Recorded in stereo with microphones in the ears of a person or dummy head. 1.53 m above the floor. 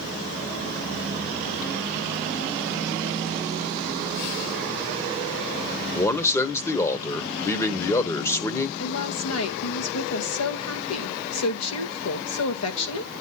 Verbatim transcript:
One ascends the altar, leaving the others swinging. And last night he was with us so happy, so cheerful, so affectionate.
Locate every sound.
6.0 s a man speaking: 10° left (ahead or behind), 1.1 m
8.8 s a woman speaking: 85° left, 2 m